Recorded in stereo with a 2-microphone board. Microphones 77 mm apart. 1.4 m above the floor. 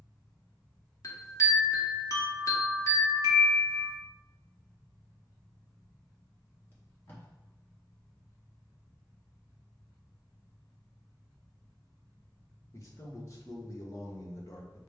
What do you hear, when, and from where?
1.0 s a chime: 40° left (ahead or behind), 0.9 m
6.7 s tape being pulled: 30° left (ahead or behind), 1.3 m
12.7 s a man speaking: 40° left (ahead or behind), 1.1 m